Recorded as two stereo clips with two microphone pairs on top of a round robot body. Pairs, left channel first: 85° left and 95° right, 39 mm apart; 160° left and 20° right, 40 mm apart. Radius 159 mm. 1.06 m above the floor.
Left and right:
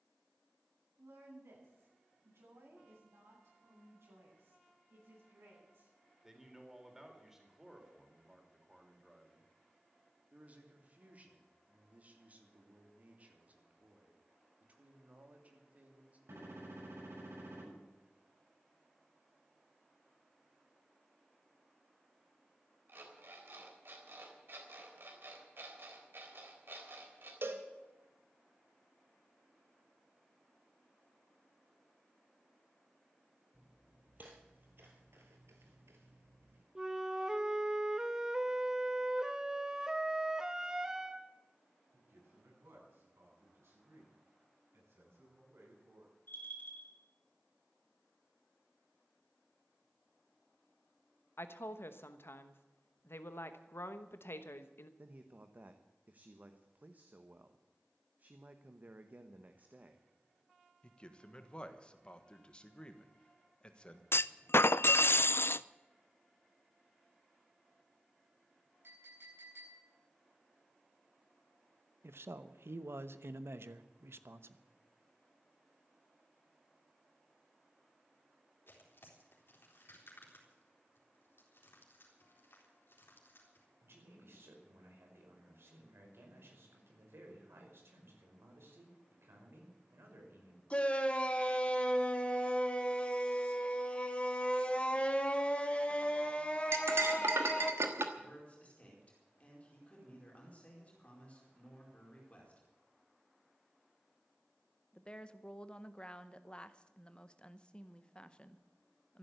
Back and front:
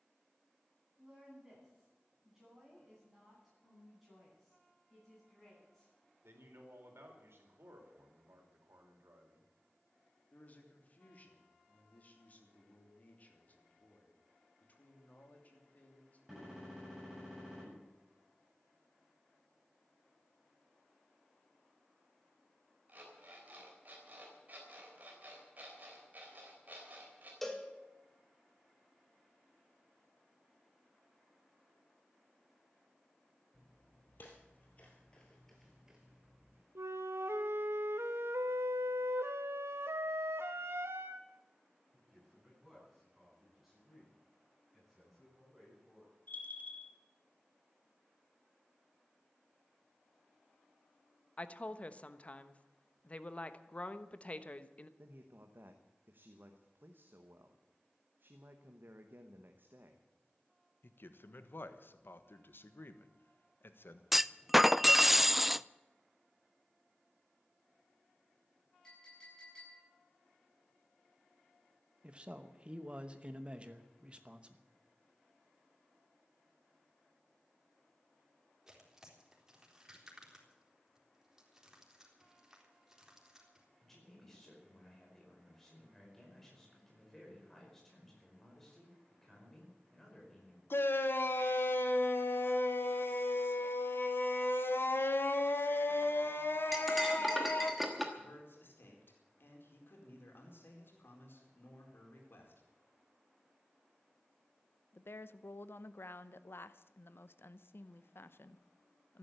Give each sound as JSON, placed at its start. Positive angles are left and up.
{"t": 1.0, "sound": "a woman speaking", "azimuth_deg": -95, "distance_m": 10.0}
{"t": 6.2, "sound": "a man speaking", "azimuth_deg": -15, "distance_m": 4.0}
{"t": 10.3, "sound": "a man speaking", "azimuth_deg": -150, "distance_m": 3.0}
{"t": 16.3, "sound": "a gunshot", "azimuth_deg": -105, "distance_m": 9.0}
{"t": 22.9, "sound": "an alarm clock", "azimuth_deg": -65, "distance_m": 3.5}
{"t": 27.4, "sound": "a cowbell", "azimuth_deg": -115, "distance_m": 2.0}
{"t": 33.5, "sound": "footsteps", "azimuth_deg": -155, "distance_m": 2.5}
{"t": 36.8, "sound": "a flute", "azimuth_deg": -20, "distance_m": 0.6}
{"t": 41.9, "sound": "a man speaking", "azimuth_deg": -105, "distance_m": 9.0}
{"t": 46.3, "sound": "a bell", "azimuth_deg": 125, "distance_m": 3.0}
{"t": 51.4, "sound": "a woman speaking", "azimuth_deg": 105, "distance_m": 1.2}
{"t": 55.0, "sound": "a man speaking", "azimuth_deg": -50, "distance_m": 1.2}
{"t": 60.8, "sound": "a man speaking", "azimuth_deg": 150, "distance_m": 1.6}
{"t": 64.1, "sound": "a clunk", "azimuth_deg": 70, "distance_m": 0.5}
{"t": 68.8, "sound": "a clink", "azimuth_deg": -125, "distance_m": 8.5}
{"t": 72.0, "sound": "a man speaking", "azimuth_deg": -80, "distance_m": 1.1}
{"t": 78.7, "sound": "tearing paper", "azimuth_deg": 55, "distance_m": 4.0}
{"t": 83.8, "sound": "a man speaking", "azimuth_deg": -115, "distance_m": 5.0}
{"t": 90.7, "sound": "a shout", "azimuth_deg": 145, "distance_m": 2.5}
{"t": 96.7, "sound": "cutlery clinking", "azimuth_deg": -105, "distance_m": 1.3}
{"t": 98.2, "sound": "a man speaking", "azimuth_deg": 140, "distance_m": 4.5}
{"t": 104.9, "sound": "a woman speaking", "azimuth_deg": 150, "distance_m": 1.0}